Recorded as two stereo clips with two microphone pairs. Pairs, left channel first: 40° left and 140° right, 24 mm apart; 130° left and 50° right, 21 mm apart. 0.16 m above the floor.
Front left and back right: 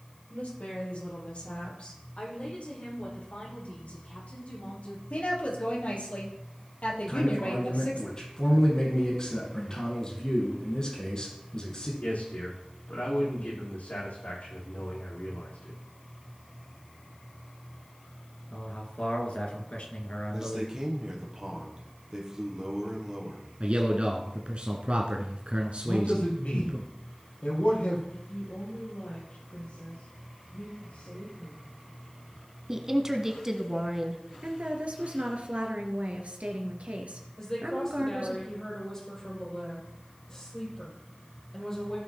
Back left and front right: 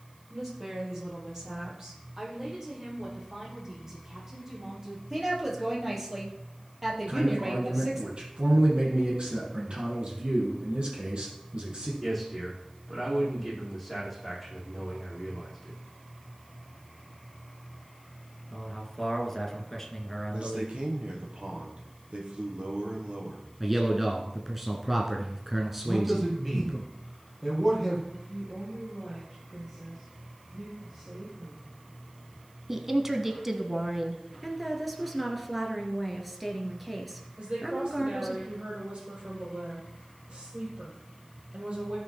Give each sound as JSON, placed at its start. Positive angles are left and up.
{"t": 0.3, "sound": "a woman speaking", "azimuth_deg": 20, "distance_m": 5.0}
{"t": 2.2, "sound": "a woman speaking", "azimuth_deg": 15, "distance_m": 6.0}
{"t": 5.1, "sound": "a woman speaking", "azimuth_deg": 20, "distance_m": 3.5}
{"t": 7.1, "sound": "a man speaking", "azimuth_deg": -15, "distance_m": 6.0}
{"t": 12.0, "sound": "a man speaking", "azimuth_deg": 35, "distance_m": 6.5}
{"t": 18.5, "sound": "a man speaking", "azimuth_deg": 55, "distance_m": 2.5}
{"t": 20.3, "sound": "a man speaking", "azimuth_deg": -70, "distance_m": 3.0}
{"t": 23.6, "sound": "a man speaking", "azimuth_deg": -135, "distance_m": 1.5}
{"t": 25.9, "sound": "a man speaking", "azimuth_deg": 20, "distance_m": 4.5}
{"t": 28.1, "sound": "a woman speaking", "azimuth_deg": 25, "distance_m": 6.5}
{"t": 32.7, "sound": "a woman speaking", "azimuth_deg": -110, "distance_m": 1.1}
{"t": 34.4, "sound": "a woman speaking", "azimuth_deg": -145, "distance_m": 2.0}
{"t": 37.4, "sound": "a woman speaking", "azimuth_deg": -25, "distance_m": 5.0}